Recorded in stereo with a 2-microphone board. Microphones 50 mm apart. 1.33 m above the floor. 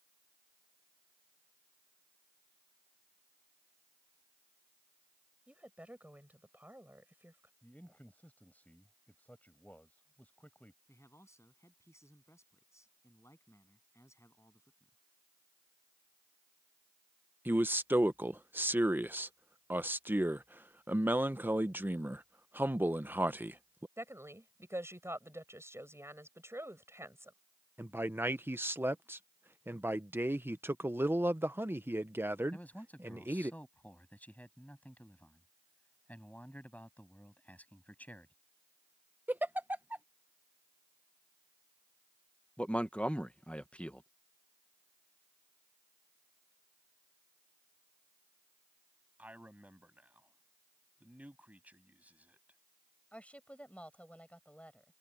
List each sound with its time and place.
5.5 s a woman speaking: 25° right (ahead or behind); by 7.5 s 45° right (ahead or behind)
7.6 s a man speaking: 30° left (ahead or behind)
10.9 s a man speaking: 70° left (ahead or behind)
17.4 s a man speaking: 40° right (ahead or behind)
24.0 s a woman speaking: 60° right (ahead or behind)
27.8 s a man speaking: 45° right (ahead or behind)
32.5 s a man speaking: 30° left (ahead or behind)
39.3 s a giggle: 40° right (ahead or behind)
42.6 s a man speaking: 25° left (ahead or behind)
49.2 s a man speaking: 30° right (ahead or behind)
53.1 s a woman speaking: 25° left (ahead or behind)